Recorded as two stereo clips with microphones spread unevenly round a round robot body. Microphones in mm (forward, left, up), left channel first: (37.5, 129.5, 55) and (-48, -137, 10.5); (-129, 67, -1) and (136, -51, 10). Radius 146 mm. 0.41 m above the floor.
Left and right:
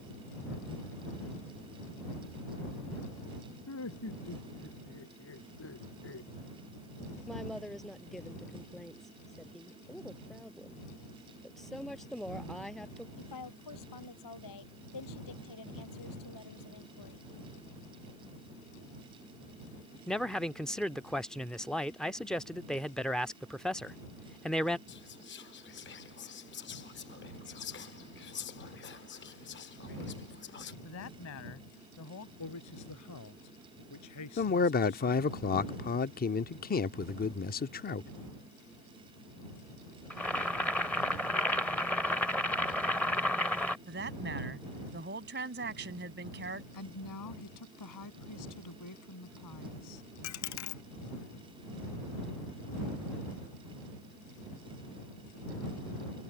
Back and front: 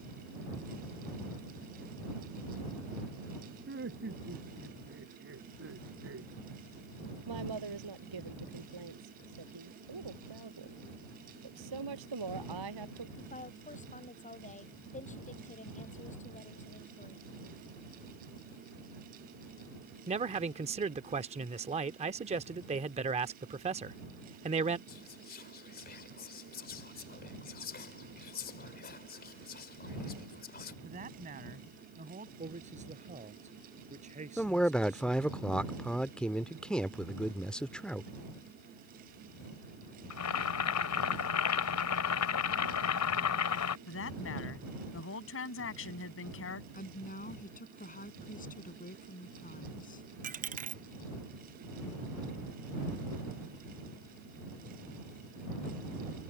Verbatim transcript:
My mother is not given to complaints, said he, a little proudly. But so much the more I have to file correspondence all day. Then she dictated answers to letters and inquiries. Never having considered the question in this light, I suggested that they had better ask the professor. And they ran... For that matter, the whole... which is the heart, which hastens... Somewhere about five o'clock, Pod came into camp with a good mess of trout. For that matter, the whole transaction had been carried... And now he took the high priesthood away from the pies.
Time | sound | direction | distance
3.7 | laughter | 30° left | ?
7.3 | a woman speaking | 15° right | ?
13.2 | a woman speaking | 90° left | ?
20.1 | a man speaking | 40° right | ?
24.9 | whispering | 115° left | ?
30.8 | a woman speaking | 35° left | ?
32.4 | a man speaking | 45° left | ?
34.4 | a man speaking | 80° left | ?
40.1 | boiling | 165° left | ?
43.9 | a woman speaking | 160° right | ?
46.7 | a woman speaking | 95° left | ?
50.2 | a dropped coin | 40° left | ?